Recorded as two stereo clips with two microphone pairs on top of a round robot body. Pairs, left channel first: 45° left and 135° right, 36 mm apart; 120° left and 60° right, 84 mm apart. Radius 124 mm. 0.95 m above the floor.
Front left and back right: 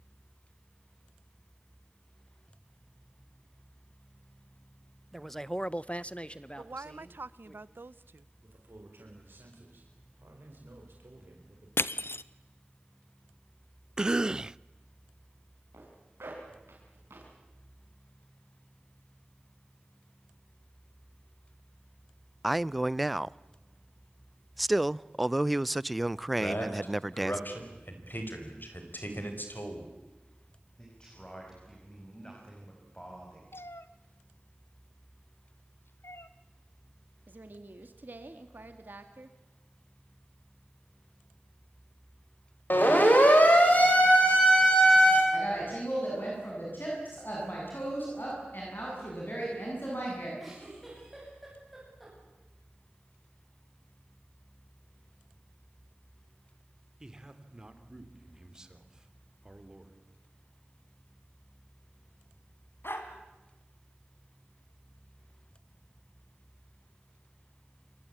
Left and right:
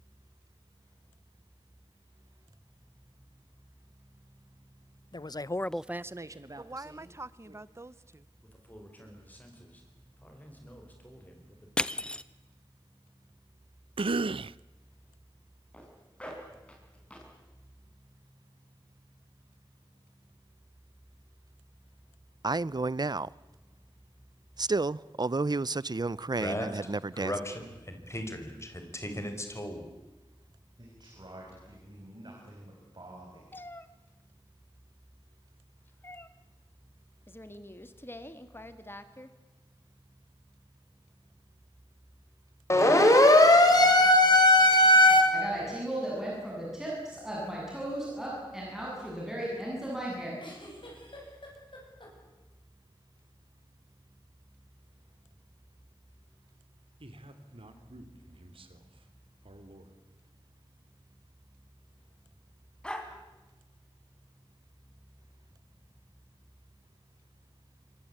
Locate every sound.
5.1 s a man speaking: 125° left, 1.0 m; by 7.6 s 20° right, 3 m
6.6 s a woman speaking: 115° right, 0.8 m
8.4 s a man speaking: 170° right, 5 m
11.8 s crushing: 40° left, 0.6 m
14.0 s a cough: 60° right, 0.6 m
15.7 s a zipper: 160° right, 4 m
22.4 s a man speaking: 30° right, 0.6 m
26.4 s a man speaking: 65° left, 4.5 m
30.8 s a man speaking: 20° right, 5.5 m
33.5 s a cat meowing: 50° left, 0.6 m
37.3 s a woman speaking: straight behind, 2 m
42.7 s a siren: 65° left, 4.5 m; by 45.2 s 105° left, 5.5 m
45.3 s a woman speaking: 25° left, 8 m
50.4 s a giggle: 130° left, 8.5 m
57.0 s a man speaking: 65° right, 3 m
62.8 s a dog barking: 40° left, 3 m